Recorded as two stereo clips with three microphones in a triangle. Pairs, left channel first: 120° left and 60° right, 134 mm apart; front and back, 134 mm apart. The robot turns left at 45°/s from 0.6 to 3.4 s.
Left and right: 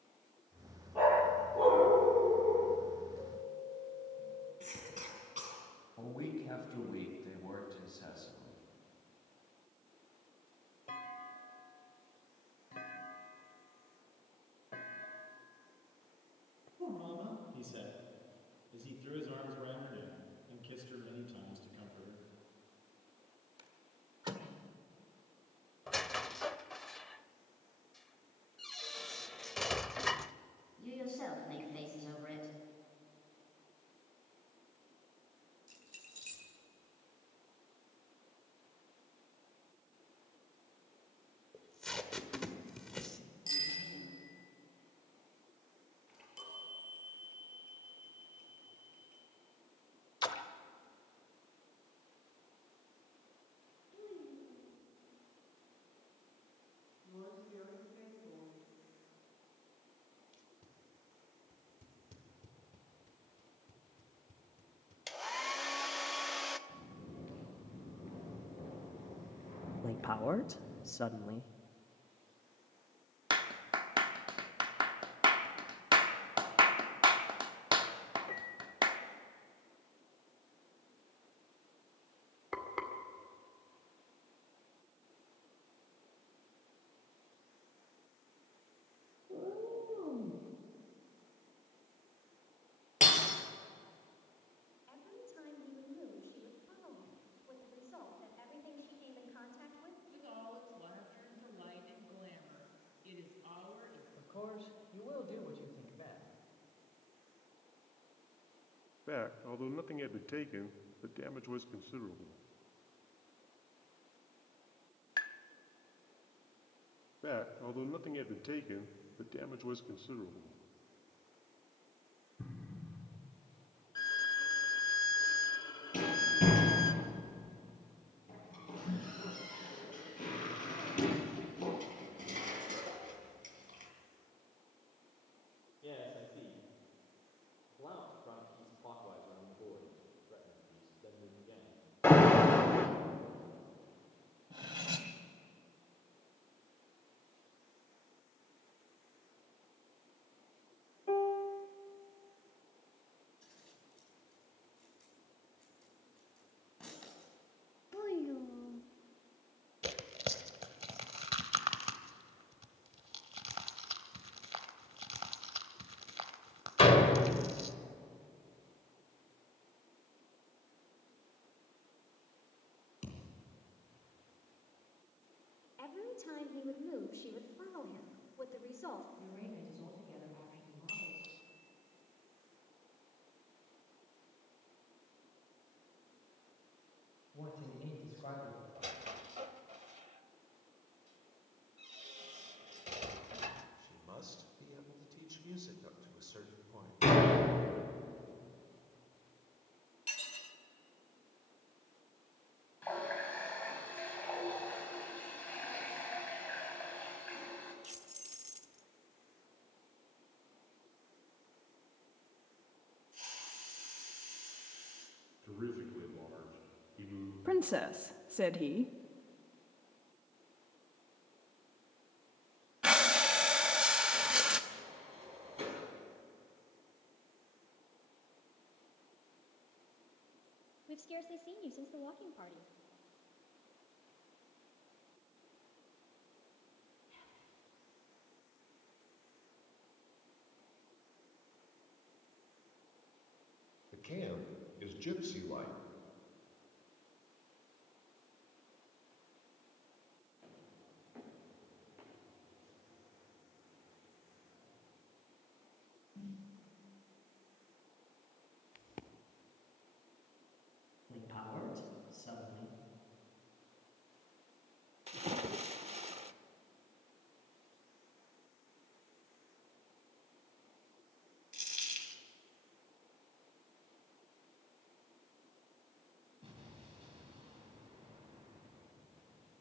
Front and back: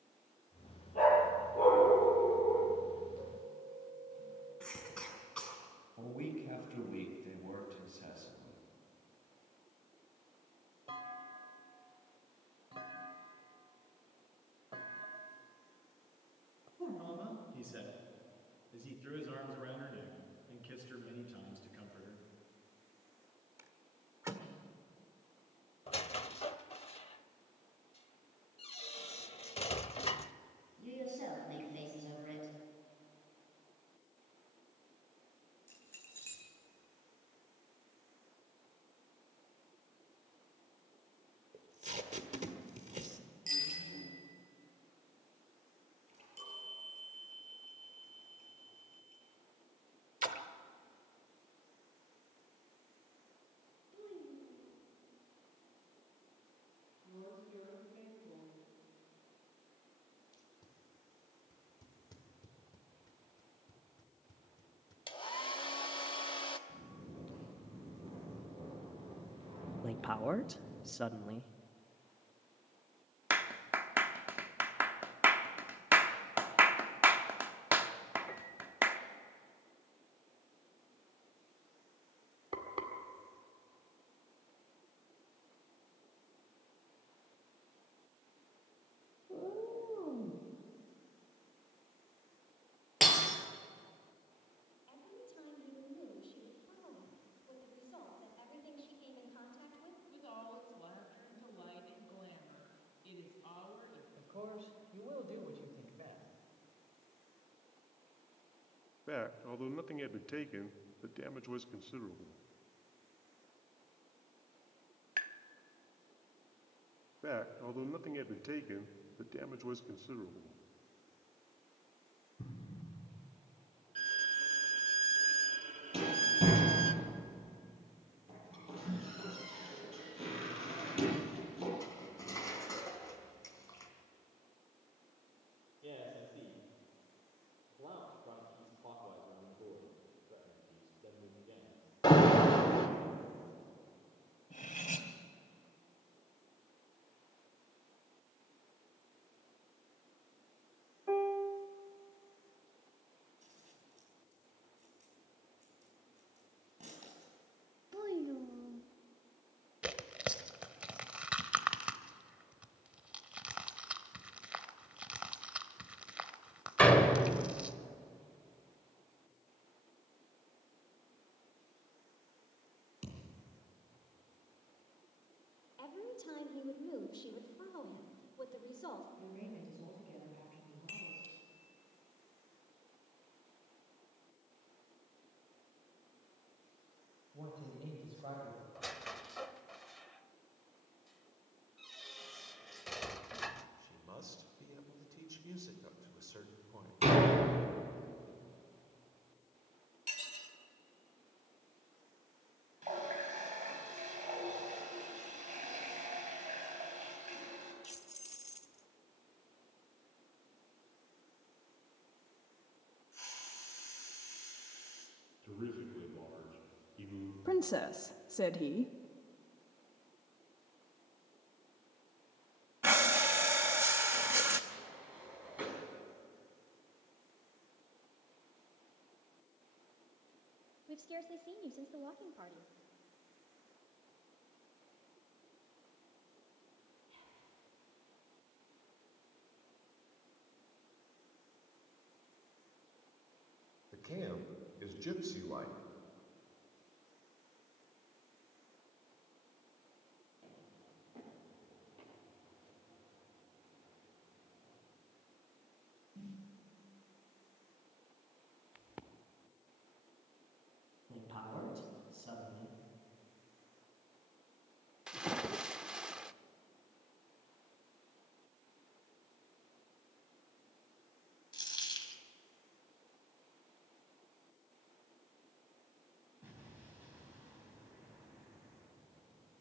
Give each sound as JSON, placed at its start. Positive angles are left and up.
{"t": 0.9, "sound": "a dog barking", "azimuth_deg": 20, "distance_m": 8.0}
{"t": 3.2, "sound": "a phone ringing", "azimuth_deg": -175, "distance_m": 9.5}
{"t": 4.6, "sound": "a cough", "azimuth_deg": -85, "distance_m": 6.5}
{"t": 6.0, "sound": "a man speaking", "azimuth_deg": 175, "distance_m": 4.0}
{"t": 10.9, "sound": "a clunk", "azimuth_deg": 135, "distance_m": 1.7}
{"t": 16.8, "sound": "a man speaking", "azimuth_deg": -105, "distance_m": 7.5}
{"t": 23.6, "sound": "a rattle", "azimuth_deg": -110, "distance_m": 1.5}
{"t": 25.9, "sound": "a squeak", "azimuth_deg": 30, "distance_m": 0.6}
{"t": 30.8, "sound": "a woman speaking", "azimuth_deg": -160, "distance_m": 7.0}
{"t": 35.7, "sound": "keys jangling", "azimuth_deg": -75, "distance_m": 4.0}
{"t": 41.5, "sound": "tape being pulled", "azimuth_deg": -155, "distance_m": 1.5}
{"t": 43.5, "sound": "a bicycle bell", "azimuth_deg": 175, "distance_m": 9.5}
{"t": 46.1, "sound": "a chime", "azimuth_deg": -145, "distance_m": 5.5}
{"t": 50.2, "sound": "a splash", "azimuth_deg": 175, "distance_m": 1.0}
{"t": 53.9, "sound": "a child speaking", "azimuth_deg": 150, "distance_m": 6.0}
{"t": 57.0, "sound": "a woman speaking", "azimuth_deg": 170, "distance_m": 8.5}
{"t": 60.3, "sound": "tape being pulled", "azimuth_deg": -55, "distance_m": 2.5}
{"t": 65.1, "sound": "a hair dryer", "azimuth_deg": 30, "distance_m": 0.9}
{"t": 66.7, "sound": "snoring", "azimuth_deg": 135, "distance_m": 6.5}
{"t": 69.8, "sound": "a man speaking", "azimuth_deg": 85, "distance_m": 0.5}
{"t": 73.3, "sound": "a clap", "azimuth_deg": -105, "distance_m": 0.9}
{"t": 78.3, "sound": "a piano", "azimuth_deg": 75, "distance_m": 0.9}
{"t": 82.5, "sound": "frying", "azimuth_deg": -145, "distance_m": 2.0}
{"t": 89.3, "sound": "a cat meowing", "azimuth_deg": -85, "distance_m": 4.0}
{"t": 93.0, "sound": "breaking glass", "azimuth_deg": 90, "distance_m": 3.5}
{"t": 94.9, "sound": "a woman speaking", "azimuth_deg": 50, "distance_m": 3.0}
{"t": 100.1, "sound": "a woman speaking", "azimuth_deg": -50, "distance_m": 4.5}
{"t": 104.2, "sound": "a man speaking", "azimuth_deg": 155, "distance_m": 2.5}
{"t": 109.1, "sound": "a man speaking", "azimuth_deg": 75, "distance_m": 0.7}
{"t": 115.2, "sound": "tapping", "azimuth_deg": 175, "distance_m": 0.5}
{"t": 117.2, "sound": "a man speaking", "azimuth_deg": 135, "distance_m": 1.0}
{"t": 122.4, "sound": "an explosion", "azimuth_deg": 40, "distance_m": 1.3}
{"t": 124.0, "sound": "a violin", "azimuth_deg": 175, "distance_m": 0.6}
{"t": 125.9, "sound": "a rattle", "azimuth_deg": 140, "distance_m": 8.0}
{"t": 131.8, "sound": "cutlery clinking", "azimuth_deg": -65, "distance_m": 3.0}
{"t": 135.8, "sound": "a man speaking", "azimuth_deg": 165, "distance_m": 2.5}
{"t": 142.0, "sound": "an alarm", "azimuth_deg": 50, "distance_m": 2.5}
{"t": 144.5, "sound": "cutlery clinking", "azimuth_deg": -5, "distance_m": 2.0}
{"t": 151.1, "sound": "a piano", "azimuth_deg": 120, "distance_m": 1.6}
{"t": 153.4, "sound": "scissors", "azimuth_deg": -155, "distance_m": 5.5}
{"t": 157.9, "sound": "a child speaking", "azimuth_deg": 160, "distance_m": 0.7}
{"t": 159.8, "sound": "tearing paper", "azimuth_deg": -100, "distance_m": 0.9}
{"t": 166.8, "sound": "a door slam", "azimuth_deg": 80, "distance_m": 1.9}
{"t": 173.0, "sound": "a thud", "azimuth_deg": 145, "distance_m": 3.5}
{"t": 175.8, "sound": "a woman speaking", "azimuth_deg": 55, "distance_m": 2.5}
{"t": 179.2, "sound": "a woman speaking", "azimuth_deg": -170, "distance_m": 7.5}
{"t": 180.9, "sound": "a chime", "azimuth_deg": 70, "distance_m": 1.9}
{"t": 187.3, "sound": "a man speaking", "azimuth_deg": 135, "distance_m": 4.0}
{"t": 188.8, "sound": "a squeak", "azimuth_deg": -90, "distance_m": 0.9}
{"t": 193.8, "sound": "a man speaking", "azimuth_deg": -120, "distance_m": 2.5}
{"t": 197.0, "sound": "a door slam", "azimuth_deg": 150, "distance_m": 5.5}
{"t": 200.1, "sound": "dishes clattering", "azimuth_deg": 155, "distance_m": 1.4}
{"t": 202.8, "sound": "a running tap", "azimuth_deg": -165, "distance_m": 3.0}
{"t": 207.8, "sound": "keys jangling", "azimuth_deg": -30, "distance_m": 1.0}
{"t": 213.1, "sound": "a hiss", "azimuth_deg": -70, "distance_m": 6.0}
{"t": 215.4, "sound": "a man speaking", "azimuth_deg": -130, "distance_m": 8.0}
{"t": 217.4, "sound": "a woman speaking", "azimuth_deg": 10, "distance_m": 0.6}
{"t": 222.8, "sound": "breathing", "azimuth_deg": -135, "distance_m": 1.1}
{"t": 224.7, "sound": "a sliding door", "azimuth_deg": -100, "distance_m": 6.0}
{"t": 230.9, "sound": "a woman speaking", "azimuth_deg": 140, "distance_m": 1.2}
{"t": 237.1, "sound": "whispering", "azimuth_deg": 145, "distance_m": 2.5}
{"t": 243.9, "sound": "a man speaking", "azimuth_deg": 120, "distance_m": 3.0}
{"t": 250.4, "sound": "footsteps", "azimuth_deg": -140, "distance_m": 9.5}
{"t": 256.1, "sound": "a snare drum", "azimuth_deg": 160, "distance_m": 9.5}
{"t": 258.8, "sound": "a crack", "azimuth_deg": 105, "distance_m": 0.6}
{"t": 261.1, "sound": "a man speaking", "azimuth_deg": 140, "distance_m": 5.5}
{"t": 265.1, "sound": "a splash", "azimuth_deg": -95, "distance_m": 0.7}
{"t": 271.5, "sound": "a dropped coin", "azimuth_deg": -55, "distance_m": 1.5}
{"t": 276.4, "sound": "an explosion", "azimuth_deg": -105, "distance_m": 5.5}